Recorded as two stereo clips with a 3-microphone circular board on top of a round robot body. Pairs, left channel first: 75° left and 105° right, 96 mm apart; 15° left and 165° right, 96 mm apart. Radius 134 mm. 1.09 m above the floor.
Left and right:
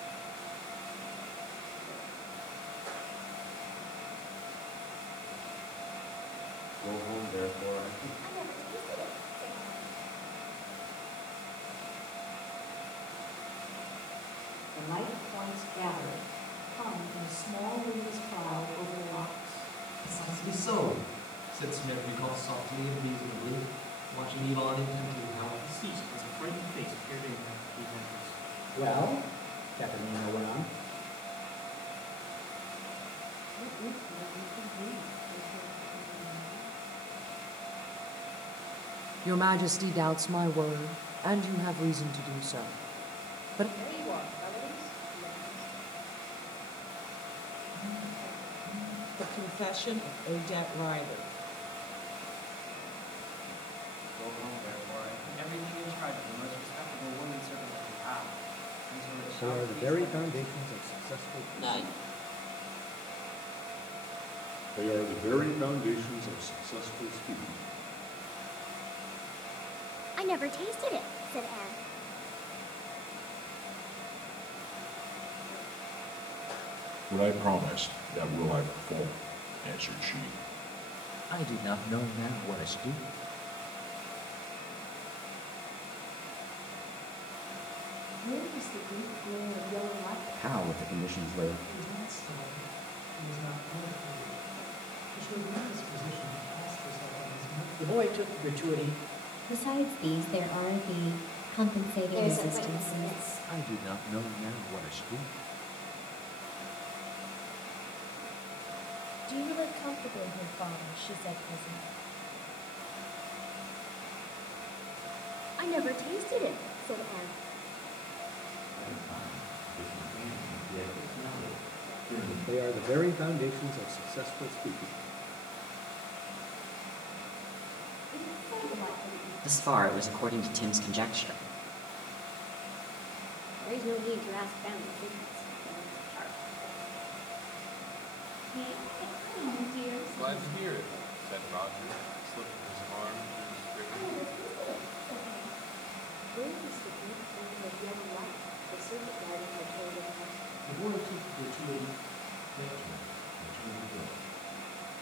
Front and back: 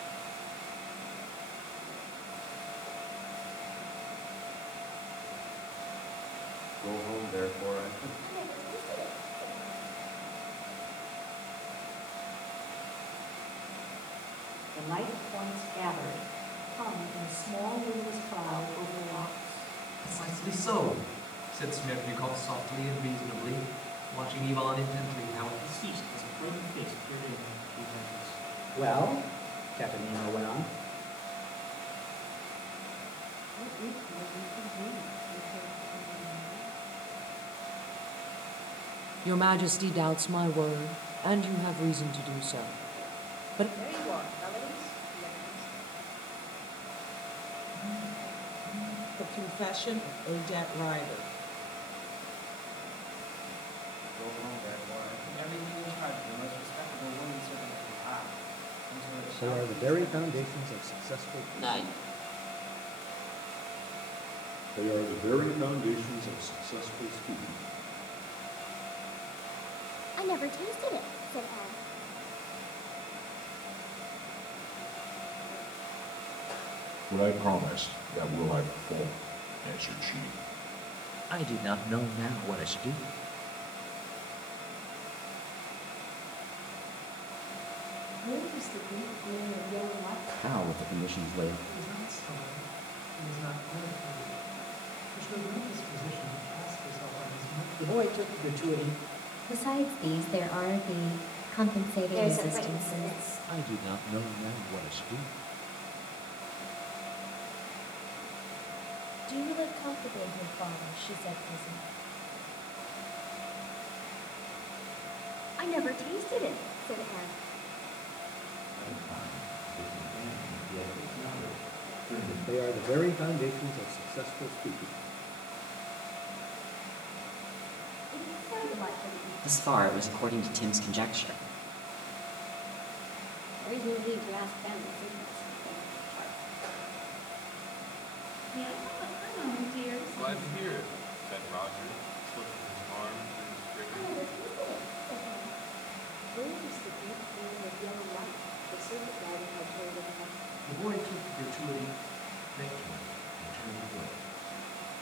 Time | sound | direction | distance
6.8 | a man speaking | 100° left | 1.6 m
8.2 | a woman speaking | 160° right | 5 m
14.8 | a woman speaking | 125° left | 2.5 m
20.0 | a man speaking | 100° left | 6 m
25.6 | a man speaking | 175° right | 7 m
28.8 | a man speaking | 100° left | 2.5 m
33.5 | a woman speaking | 145° left | 4 m
39.2 | a woman speaking | 150° right | 0.8 m
43.8 | a woman speaking | 115° left | 3.5 m
47.7 | a phone buzzing | 100° left | 7 m
49.2 | a woman speaking | 55° left | 1.0 m
54.2 | a man speaking | 160° left | 4.5 m
59.4 | a man speaking | 140° left | 0.6 m
61.5 | a man speaking | 90° left | 2 m
64.8 | a man speaking | 160° left | 3.5 m
70.2 | a woman speaking | 20° right | 0.8 m
77.1 | a man speaking | 120° right | 1.4 m
81.3 | a man speaking | 115° left | 1.0 m
88.2 | a woman speaking | 155° left | 7 m
90.3 | a man speaking | 165° right | 0.9 m
91.7 | a woman speaking | 115° left | 7.5 m
97.8 | a man speaking | 140° right | 2 m
99.5 | a woman speaking | 80° left | 1.8 m
102.1 | a woman speaking | 115° left | 4 m
103.5 | a man speaking | 165° left | 0.6 m
109.3 | a woman speaking | 40° left | 1.0 m
115.6 | a woman speaking | 60° right | 1.7 m
118.8 | a man speaking | 145° left | 8 m
122.5 | a man speaking | 55° right | 1.9 m
128.1 | a woman speaking | 80° left | 1.9 m
129.4 | a man speaking | 145° right | 1.4 m
133.6 | a woman speaking | 160° left | 2 m
138.5 | a woman speaking | 95° left | 5.5 m
140.2 | a man speaking | 60° right | 1.6 m
143.9 | a woman speaking | 150° left | 6.5 m
146.3 | a woman speaking | 125° right | 2 m
150.7 | a man speaking | 100° left | 8.5 m